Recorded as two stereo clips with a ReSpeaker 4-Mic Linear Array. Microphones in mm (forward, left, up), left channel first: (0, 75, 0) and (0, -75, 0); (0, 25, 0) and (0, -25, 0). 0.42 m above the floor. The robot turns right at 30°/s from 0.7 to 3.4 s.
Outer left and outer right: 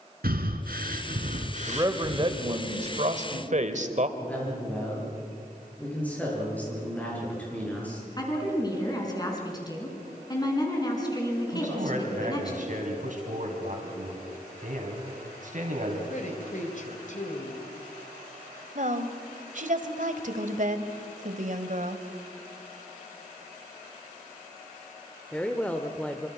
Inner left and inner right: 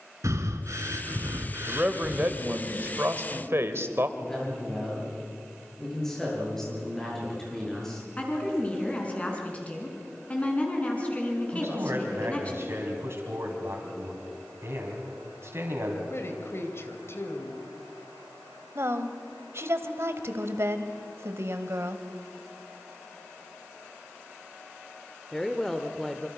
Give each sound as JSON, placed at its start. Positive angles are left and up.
{"t": 0.2, "sound": "breathing", "side_deg": -80, "distance_m": 1.9}
{"t": 1.7, "sound": "a man speaking", "azimuth_deg": -155, "distance_m": 1.6}
{"t": 4.2, "sound": "a woman speaking", "side_deg": 10, "distance_m": 9.5}
{"t": 8.2, "sound": "a woman speaking", "side_deg": 25, "distance_m": 5.0}
{"t": 11.5, "sound": "a man speaking", "side_deg": -60, "distance_m": 4.0}
{"t": 16.1, "sound": "a woman speaking", "side_deg": 55, "distance_m": 2.5}
{"t": 18.8, "sound": "a woman speaking", "side_deg": -60, "distance_m": 1.7}
{"t": 25.3, "sound": "a woman speaking", "side_deg": 10, "distance_m": 1.2}